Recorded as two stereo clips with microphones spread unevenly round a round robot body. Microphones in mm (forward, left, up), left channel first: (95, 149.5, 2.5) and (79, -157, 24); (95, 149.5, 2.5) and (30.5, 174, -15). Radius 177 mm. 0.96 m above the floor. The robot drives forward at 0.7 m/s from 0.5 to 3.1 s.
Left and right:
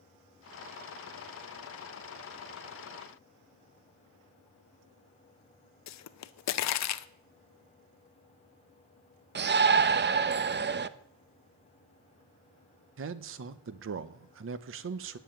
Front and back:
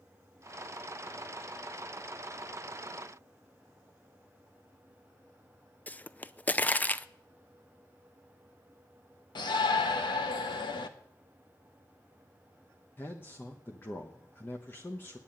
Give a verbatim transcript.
Had sought the draw, and after some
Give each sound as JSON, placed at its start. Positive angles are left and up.
{"t": 5.9, "sound": "a pop", "azimuth_deg": 55, "distance_m": 0.6}
{"t": 9.3, "sound": "a shout", "azimuth_deg": -35, "distance_m": 0.9}
{"t": 13.0, "sound": "a man speaking", "azimuth_deg": -90, "distance_m": 0.7}